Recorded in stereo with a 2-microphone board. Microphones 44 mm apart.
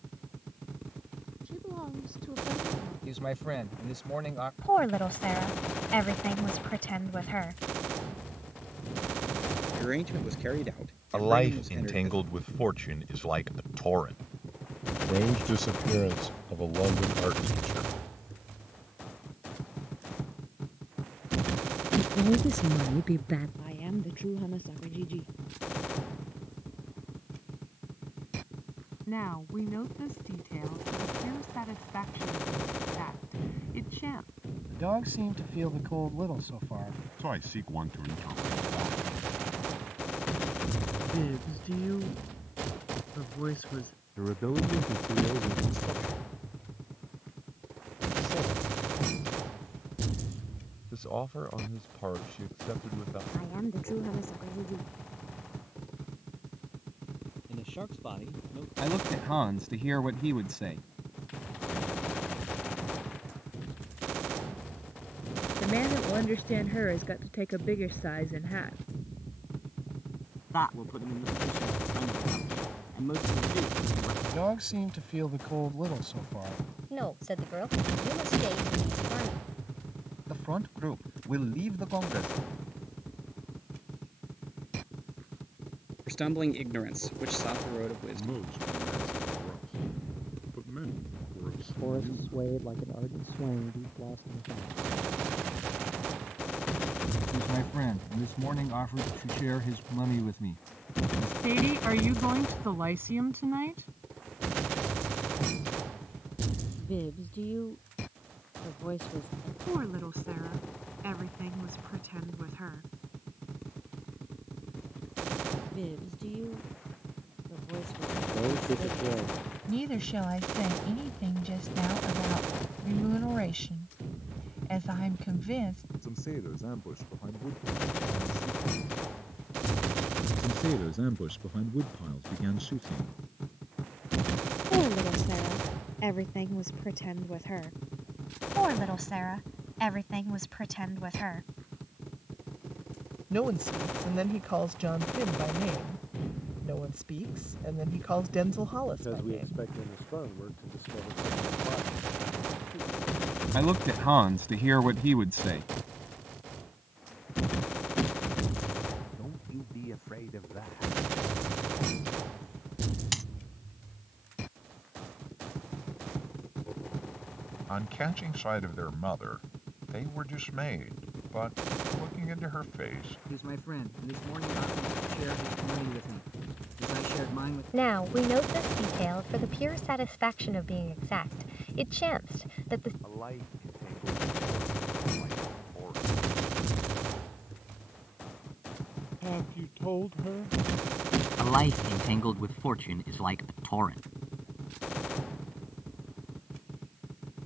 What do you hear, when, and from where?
1.4 s a woman speaking: 25° right (ahead or behind)
3.0 s a man speaking: 5° left (ahead or behind)
4.6 s a woman speaking: 35° left (ahead or behind)
9.8 s a man speaking: 5° right (ahead or behind)
11.1 s a man speaking: 20° left (ahead or behind)
15.1 s a man speaking: 5° left (ahead or behind)
21.9 s a woman speaking: 10° left (ahead or behind)
23.6 s a woman speaking: 35° left (ahead or behind)
29.1 s a woman speaking: 55° left (ahead or behind)
34.7 s a man speaking: 45° right (ahead or behind)
37.2 s a man speaking: 50° right (ahead or behind)
41.0 s a woman speaking: 35° left (ahead or behind)
44.2 s a man speaking: centre (ahead or behind)
50.9 s a man speaking: 20° left (ahead or behind)
53.3 s a woman speaking: 60° left (ahead or behind)
57.5 s a man speaking: 5° left (ahead or behind)
58.8 s a man speaking: 15° right (ahead or behind)
65.6 s a woman speaking: 45° left (ahead or behind)
70.5 s a man speaking: 60° left (ahead or behind)
74.2 s a man speaking: 15° right (ahead or behind)
76.9 s a woman speaking: 10° left (ahead or behind)
80.3 s a man speaking: 30° right (ahead or behind)
86.1 s a man speaking: 5° left (ahead or behind)
88.1 s a man speaking: 15° left (ahead or behind)
91.7 s a man speaking: 45° left (ahead or behind)
97.3 s a man speaking: 55° left (ahead or behind)
101.4 s a woman speaking: 55° right (ahead or behind)
106.8 s a woman speaking: 35° left (ahead or behind)
109.6 s a woman speaking: 50° right (ahead or behind)
115.6 s a woman speaking: 10° left (ahead or behind)
118.3 s a man speaking: 15° left (ahead or behind)
119.7 s a woman speaking: 15° left (ahead or behind)
126.0 s a man speaking: 85° left
130.4 s a man speaking: 5° right (ahead or behind)
134.6 s a woman speaking: 75° left (ahead or behind)
138.5 s a woman speaking: 5° left (ahead or behind)
143.3 s a woman speaking: 25° right (ahead or behind)
148.9 s a man speaking: 50° left (ahead or behind)
153.5 s a man speaking: 45° right (ahead or behind)
159.2 s a man speaking: 85° left
163.1 s a dropped coin: centre (ahead or behind)
167.7 s a man speaking: 20° left (ahead or behind)
173.3 s a man speaking: 60° left (ahead or behind)
177.7 s a woman speaking: 30° left (ahead or behind)
183.0 s a man speaking: 40° left (ahead or behind)
189.2 s a man speaking: 55° left (ahead or behind)
191.4 s a man speaking: 35° left (ahead or behind)